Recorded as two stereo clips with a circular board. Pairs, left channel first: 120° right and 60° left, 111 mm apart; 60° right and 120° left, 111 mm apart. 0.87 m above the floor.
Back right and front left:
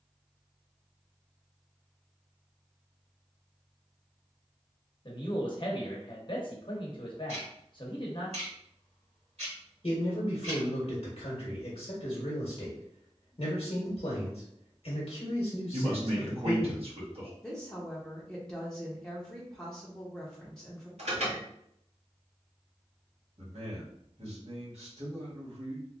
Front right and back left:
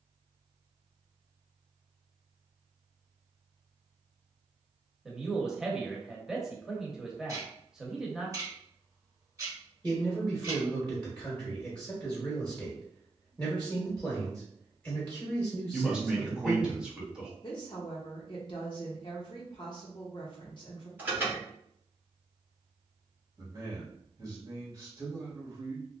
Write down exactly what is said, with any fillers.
The mule was heavier and had Betsy clinging to his back, so he did not. He had never before looked at the country except as real estate, never seen the plains, and a curious new You must sense make of the big. acquaintance with the This, however, it does in every possible reference and for The man, his name still out of reach?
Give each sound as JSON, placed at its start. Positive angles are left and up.
{"t": 5.0, "sound": "a man speaking", "azimuth_deg": -155, "distance_m": 0.9}
{"t": 7.3, "sound": "ticking", "azimuth_deg": 60, "distance_m": 1.9}
{"t": 9.8, "sound": "a man speaking", "azimuth_deg": -130, "distance_m": 1.0}
{"t": 15.7, "sound": "a man speaking", "azimuth_deg": 40, "distance_m": 1.3}
{"t": 17.4, "sound": "a woman speaking", "azimuth_deg": -40, "distance_m": 0.7}
{"t": 21.0, "sound": "an alarm", "azimuth_deg": 50, "distance_m": 1.5}
{"t": 23.4, "sound": "a man speaking", "azimuth_deg": 70, "distance_m": 1.7}